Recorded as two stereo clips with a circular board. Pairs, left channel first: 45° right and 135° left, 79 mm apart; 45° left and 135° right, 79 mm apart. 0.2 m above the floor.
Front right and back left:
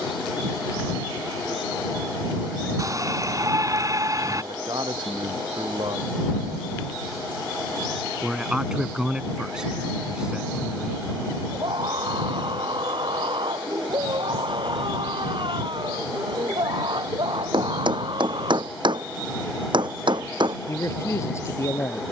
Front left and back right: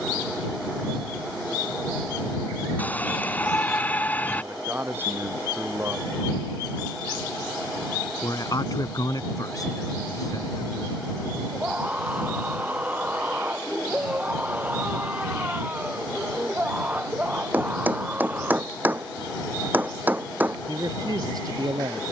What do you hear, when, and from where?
2.8 s a shout: 110° left
4.4 s a man speaking: 160° left
8.2 s a man speaking: 55° left
11.5 s a scream: 155° left
17.5 s a thud: 155° left
20.7 s a man speaking: 100° right